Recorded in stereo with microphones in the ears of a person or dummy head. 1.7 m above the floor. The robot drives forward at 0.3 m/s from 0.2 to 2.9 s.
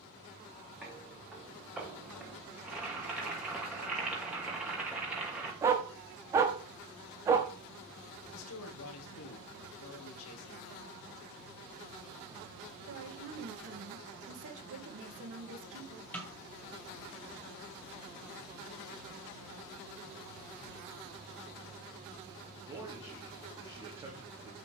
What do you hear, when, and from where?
0.8 s footsteps: 5° right (ahead or behind), 4.5 m
2.6 s boiling: 10° right (ahead or behind), 3 m
5.6 s a dog barking: 20° right (ahead or behind), 1.3 m
8.3 s a man speaking: 80° left, 1.9 m
12.9 s a woman speaking: 75° right (ahead or behind), 2.5 m
16.1 s a snare drum: 5° left (ahead or behind), 1.4 m
22.7 s a man speaking: 20° right (ahead or behind), 2.5 m